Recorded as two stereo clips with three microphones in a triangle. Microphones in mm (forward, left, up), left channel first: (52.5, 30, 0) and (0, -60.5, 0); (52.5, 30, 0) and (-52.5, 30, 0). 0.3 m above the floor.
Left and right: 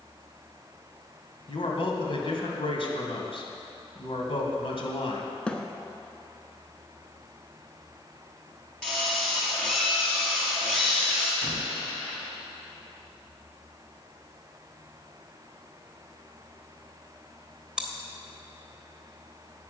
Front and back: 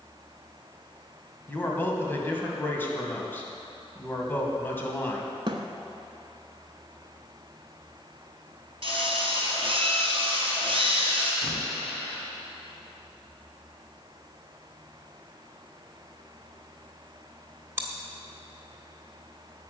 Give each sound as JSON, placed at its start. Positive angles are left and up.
{"t": 1.5, "sound": "a man speaking", "azimuth_deg": 65, "distance_m": 1.9}
{"t": 5.5, "sound": "a thud", "azimuth_deg": 140, "distance_m": 0.9}
{"t": 8.8, "sound": "a drill", "azimuth_deg": 145, "distance_m": 4.0}
{"t": 11.4, "sound": "a door slam", "azimuth_deg": -55, "distance_m": 1.5}
{"t": 17.8, "sound": "chewing", "azimuth_deg": 180, "distance_m": 1.3}